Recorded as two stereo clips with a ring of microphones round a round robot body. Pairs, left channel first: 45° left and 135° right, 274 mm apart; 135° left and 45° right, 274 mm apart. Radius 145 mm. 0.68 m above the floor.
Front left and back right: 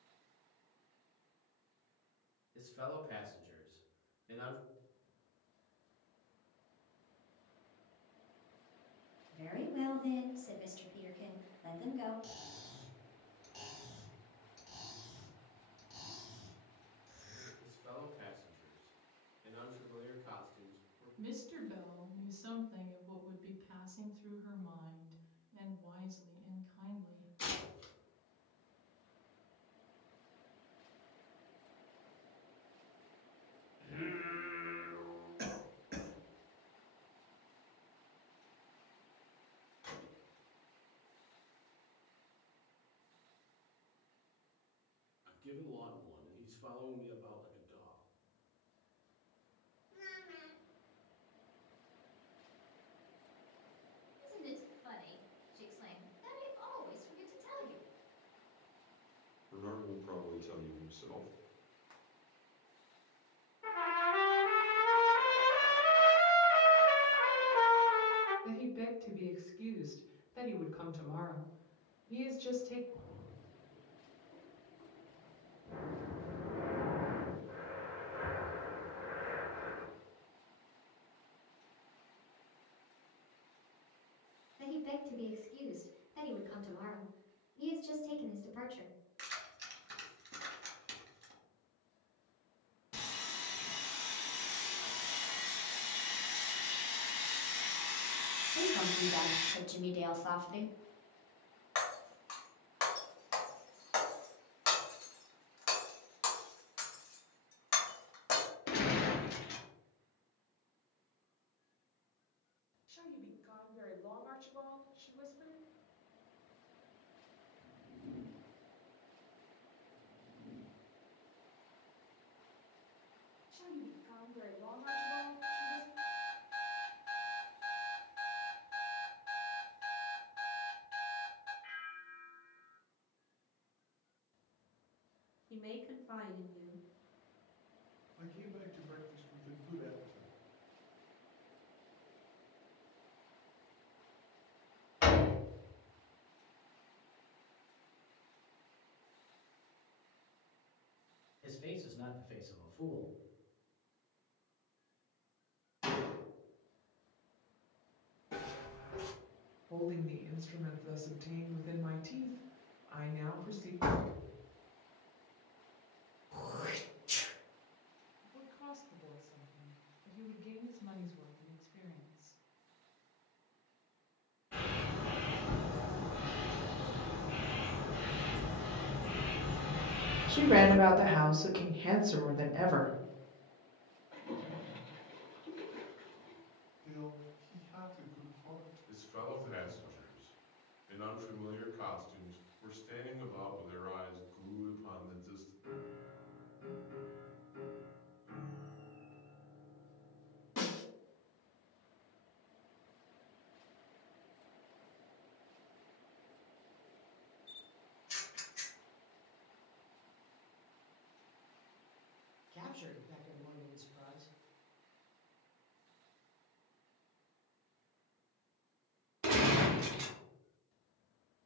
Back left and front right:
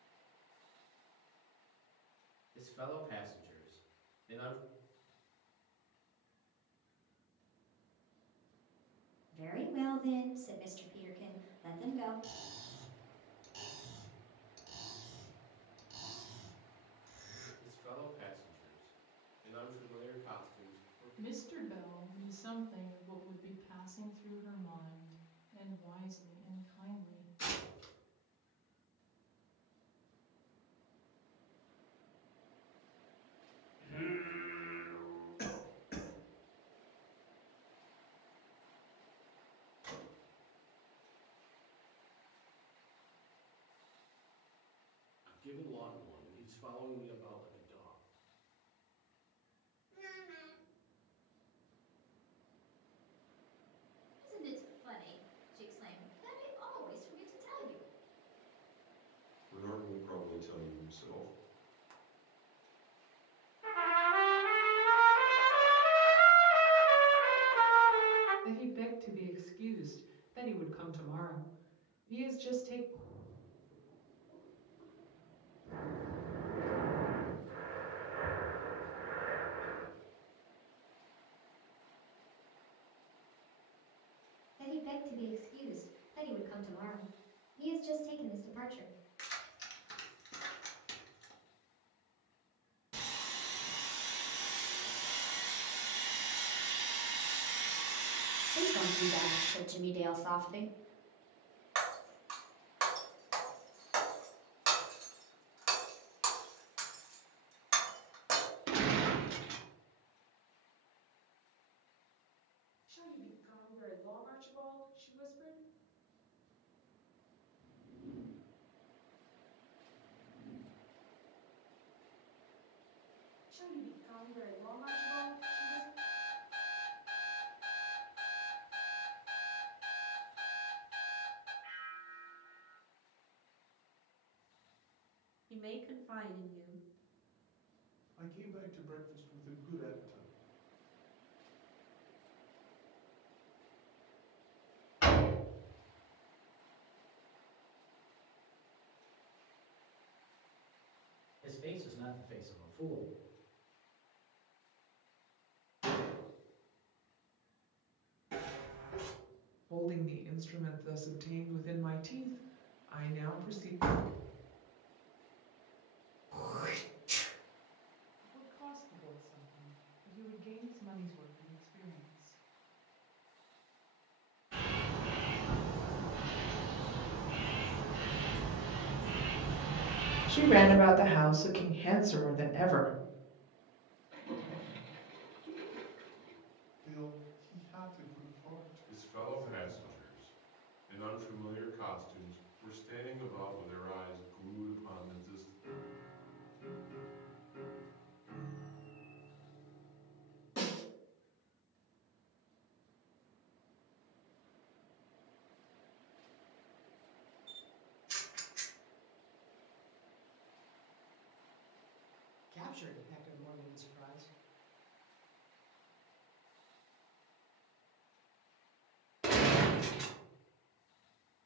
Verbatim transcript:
His fellow passengers, in un- Very well then, said Mister Peterkin. Let them go. His fellow passengers, in unfamiliar costumes, were... Mister Bell knew something of what would be passing through her mind, and wisely and kindly. I've given Lot one, and he's following me about like a dog. Isn't it funny, she exclaimed, that I always forget to tell you. Bernard will probably tell you himself. That he begged to be excused, that he would come tomorrow. He has just taken... That he begged to be excused, that he would come tomorrow. He has just taken his departure. Please don't do that, said Jimmie Dale softly. Shall you be gone very long, Archibald? She whispered. Shall you be gone very long, Archibald? She whispered. He may confide in you. I came back to breakfast with a good appetite. His face was not the face of a fool. Holding the instrument thus obtained within my teeth, I now proceed... It would cost the boy something, but he would gain his money's worth of experience. She ran about the house looking handsomer than ever. Bill, he had a good heart. His fellow passengers, in unfamiliar costumes, were standing about with their eyes glued upon the distance. Captured, echoed Morgan in surprise.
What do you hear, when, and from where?
2.5 s a man speaking: 170° right, 1.0 m
9.3 s a woman speaking: 45° left, 1.2 m
12.2 s cutlery clinking: 45° right, 1.2 m
17.6 s a man speaking: 85° right, 1.2 m
21.2 s a woman speaking: 150° right, 0.6 m
27.4 s tearing paper: 110° left, 1.3 m
33.8 s singing: 115° left, 0.5 m
35.4 s a cough: straight behind, 0.7 m
39.8 s a gunshot: 35° left, 1.7 m
45.2 s a man speaking: 115° right, 0.7 m
49.9 s a child speaking: 80° left, 1.1 m
54.2 s a woman speaking: 25° left, 1.8 m
59.5 s a man speaking: 125° left, 0.6 m
61.9 s frying: 85° right, 0.8 m
63.6 s a trumpet: 105° left, 1.0 m
68.4 s a woman speaking: 30° right, 1.4 m
72.9 s a splash: 70° left, 0.8 m
75.6 s breathing: 55° right, 1.0 m
84.6 s a woman speaking: 45° left, 1.7 m
89.2 s keys jangling: straight behind, 0.7 m
92.9 s sawing: 5° left, 0.7 m
98.5 s a woman speaking: 35° left, 0.8 m
101.8 s breaking glass: 5° left, 0.9 m
108.7 s a gunshot: 5° right, 0.5 m
112.9 s a woman speaking: 100° left, 1.1 m
117.6 s a whoosh: 100° left, 1.2 m
119.9 s a whoosh: 75° left, 1.6 m
123.5 s a woman speaking: 25° right, 1.1 m
124.9 s an alarm clock: 20° left, 1.5 m
131.6 s a bell: 5° right, 0.9 m
135.5 s a woman speaking: 30° right, 0.8 m
138.2 s a man speaking: 110° right, 0.8 m
145.0 s a door slam: 100° left, 1.1 m
151.4 s a man speaking: 40° left, 1.7 m
155.8 s a door slam: 120° left, 0.9 m
158.3 s footsteps: 25° right, 0.8 m
159.7 s a woman speaking: 55° right, 0.8 m
163.8 s a door slam: 60° right, 1.1 m
166.3 s throat clearing: 20° left, 1.3 m
168.2 s a woman speaking: 35° left, 0.7 m
174.5 s a bird: 35° right, 1.1 m
180.3 s a woman speaking: 170° left, 0.6 m
184.1 s a splash: 25° right, 1.2 m
186.8 s a man speaking: 30° left, 1.9 m
188.9 s a man speaking: 90° left, 1.1 m
195.6 s a piano: 145° right, 0.9 m
200.6 s a snare drum: 100° left, 1.6 m
207.5 s a camera shutter: 15° right, 0.5 m
212.5 s a man speaking: 70° right, 0.8 m
219.2 s a gunshot: 135° right, 0.5 m